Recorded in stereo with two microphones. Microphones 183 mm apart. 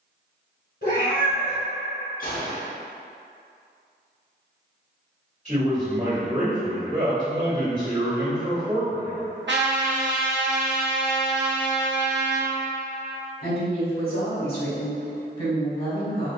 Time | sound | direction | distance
0.8 | a cat meowing | 70° left (ahead or behind) | 1.7 m
2.2 | a gunshot | 50° left (ahead or behind) | 0.9 m
5.5 | a man speaking | 35° right (ahead or behind) | 1.6 m
9.5 | a trumpet | 80° right | 0.7 m
13.4 | a woman speaking | 60° left (ahead or behind) | 1.7 m